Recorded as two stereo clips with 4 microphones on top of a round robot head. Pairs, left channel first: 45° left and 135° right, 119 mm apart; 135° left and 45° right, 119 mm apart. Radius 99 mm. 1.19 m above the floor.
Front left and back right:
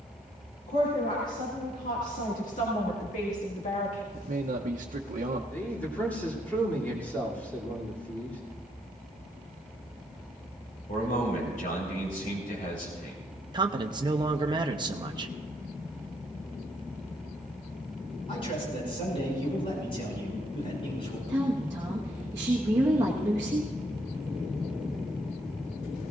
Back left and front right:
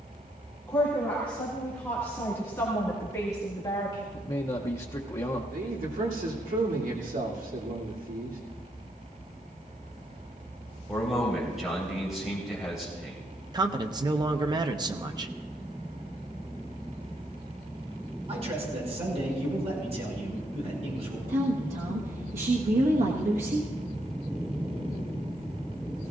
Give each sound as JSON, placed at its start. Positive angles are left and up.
{"t": 0.7, "sound": "a woman speaking", "azimuth_deg": 55, "distance_m": 3.0}
{"t": 4.1, "sound": "a man speaking", "azimuth_deg": -165, "distance_m": 0.8}
{"t": 5.5, "sound": "a man speaking", "azimuth_deg": -35, "distance_m": 3.0}
{"t": 10.9, "sound": "a man speaking", "azimuth_deg": 45, "distance_m": 4.5}
{"t": 13.5, "sound": "a man speaking", "azimuth_deg": -90, "distance_m": 0.8}
{"t": 18.3, "sound": "a man speaking", "azimuth_deg": -5, "distance_m": 6.0}
{"t": 21.3, "sound": "a woman speaking", "azimuth_deg": -70, "distance_m": 1.4}